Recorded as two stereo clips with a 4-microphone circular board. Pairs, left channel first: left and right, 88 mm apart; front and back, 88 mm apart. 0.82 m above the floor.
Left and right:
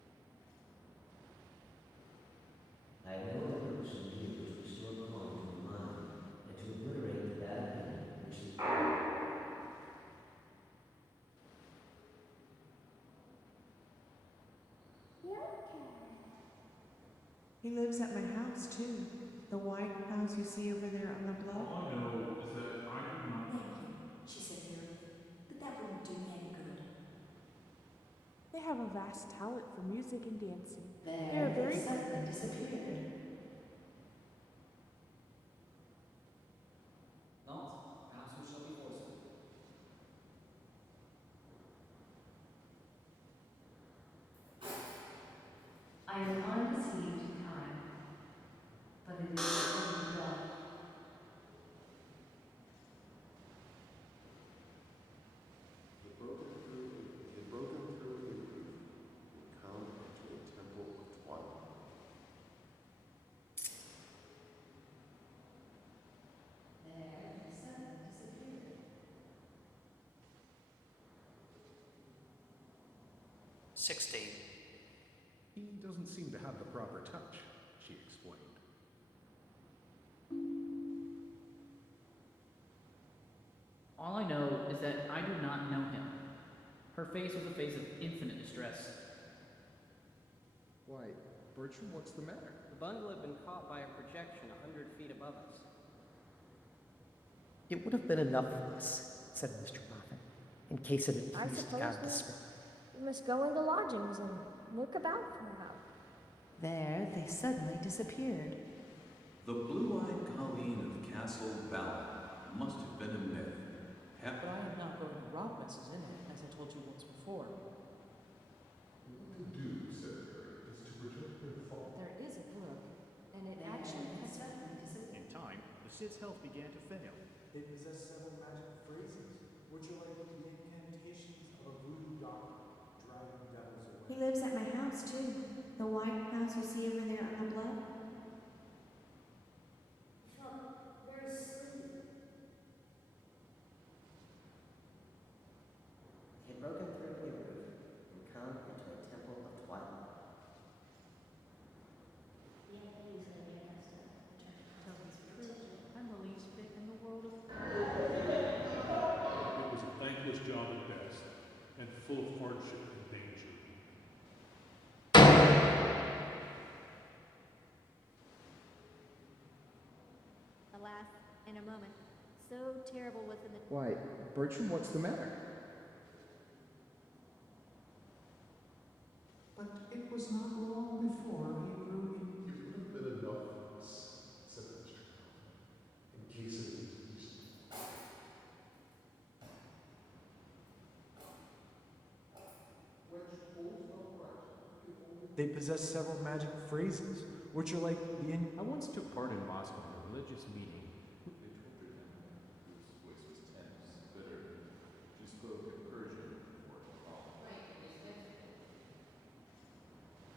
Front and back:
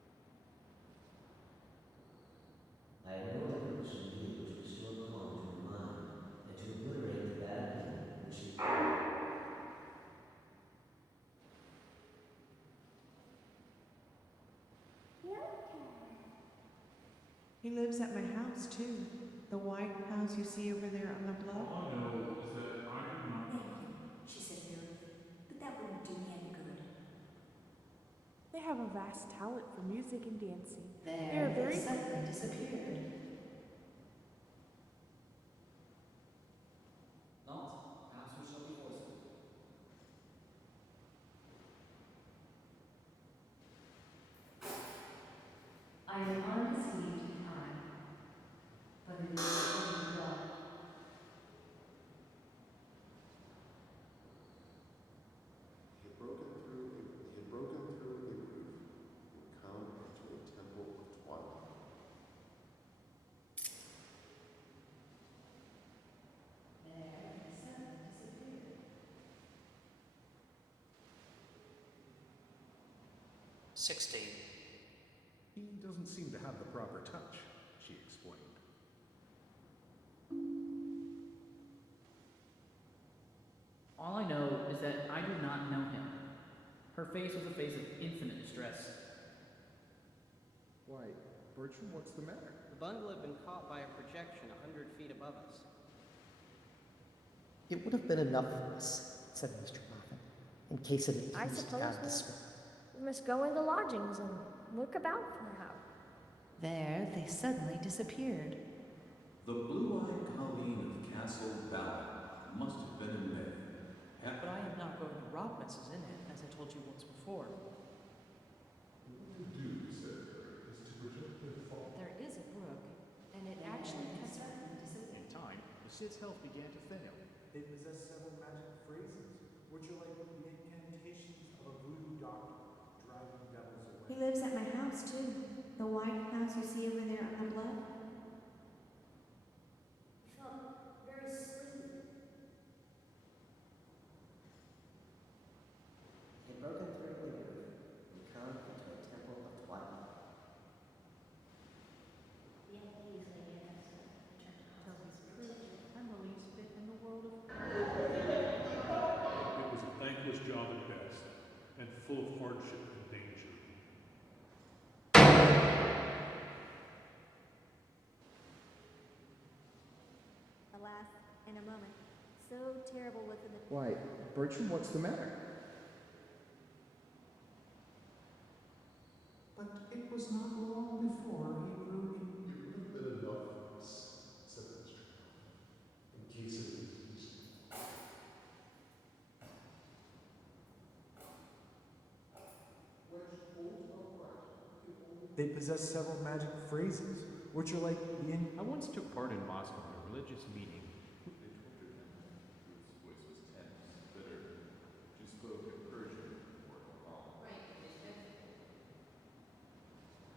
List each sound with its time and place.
3.0 s a man speaking: 160° left, 3.5 m
8.6 s a clunk: 130° right, 3.5 m
15.2 s a child speaking: 125° left, 0.8 m
17.6 s a woman speaking: 75° left, 1.0 m
21.5 s a man speaking: 140° left, 4.5 m
23.5 s a woman speaking: 60° left, 2.5 m
28.5 s a woman speaking: 125° left, 0.5 m
31.0 s a woman speaking: 95° left, 2.5 m
37.4 s a man speaking: 135° right, 3 m
44.3 s cutlery clinking: 95° right, 4.5 m
46.1 s a woman speaking: 10° left, 4.5 m
49.4 s a buzzer: 10° left, 1.1 m
55.9 s a man speaking: 95° left, 2.0 m
57.2 s a man speaking: 35° right, 1.4 m
63.6 s a dropped coin: 60° left, 0.6 m
66.8 s a woman speaking: 10° right, 4 m
73.8 s a man speaking: 150° left, 0.6 m
75.6 s a man speaking: 40° right, 0.8 m
80.3 s a ringtone: 120° left, 1.3 m
84.0 s a man speaking: 35° left, 0.7 m
90.9 s a man speaking: 175° left, 0.5 m
92.7 s a man speaking: 75° left, 0.6 m
97.7 s a man speaking: 25° left, 0.6 m
101.3 s a woman speaking: 90° right, 0.5 m
106.6 s a woman speaking: 100° left, 0.6 m
109.4 s a man speaking: 5° left, 1.6 m
114.4 s a woman speaking: 85° right, 0.9 m
119.0 s a man speaking: 160° left, 4 m
121.9 s a woman speaking: 90° right, 0.9 m
123.5 s a woman speaking: 155° left, 2.5 m
125.1 s a man speaking: 30° right, 0.7 m
127.5 s a man speaking: 65° left, 1.7 m
134.1 s a woman speaking: 50° left, 1.4 m
140.2 s a woman speaking: 95° left, 3 m
146.4 s a man speaking: 150° left, 1.8 m
152.7 s a woman speaking: 70° right, 2.5 m
154.8 s a woman speaking: 160° left, 0.8 m
157.5 s laughter: 85° right, 3 m
159.6 s a man speaking: 55° left, 1.2 m
165.1 s a door slam: 80° left, 0.7 m
170.7 s a woman speaking: 15° left, 0.5 m
173.7 s a man speaking: 135° right, 0.5 m
179.6 s a woman speaking: 45° left, 2.0 m
182.5 s a man speaking: 20° right, 3.5 m
187.4 s cutlery clinking: 115° right, 2.5 m
193.0 s a woman speaking: 20° left, 2.5 m
195.4 s a man speaking: 15° right, 0.7 m
198.6 s a man speaking: 70° left, 0.7 m
201.4 s a man speaking: 65° right, 2.0 m
207.4 s a man speaking: 110° right, 4 m